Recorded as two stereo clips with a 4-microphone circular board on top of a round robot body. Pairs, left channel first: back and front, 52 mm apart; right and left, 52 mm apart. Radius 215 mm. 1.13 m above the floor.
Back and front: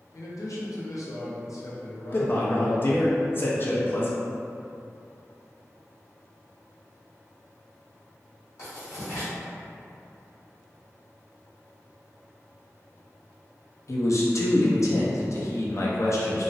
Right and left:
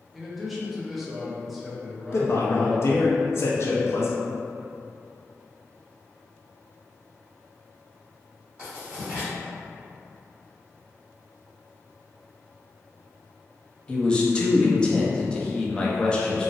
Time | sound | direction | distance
0.1 | a man speaking | straight behind | 0.7 m
2.1 | a man speaking | 130° right | 0.6 m
8.6 | writing | 160° left | 1.4 m
13.9 | a man speaking | 160° right | 0.8 m